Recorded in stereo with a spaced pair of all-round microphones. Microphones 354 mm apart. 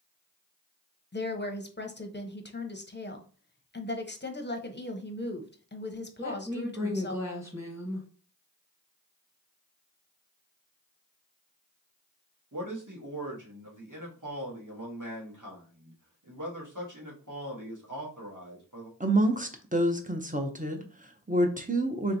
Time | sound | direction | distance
1.1 | a woman speaking | 30° left (ahead or behind) | 0.7 m
6.2 | a woman speaking | 10° right (ahead or behind) | 1.7 m
12.5 | a man speaking | 60° right (ahead or behind) | 1.4 m
19.0 | a woman speaking | 20° right (ahead or behind) | 0.7 m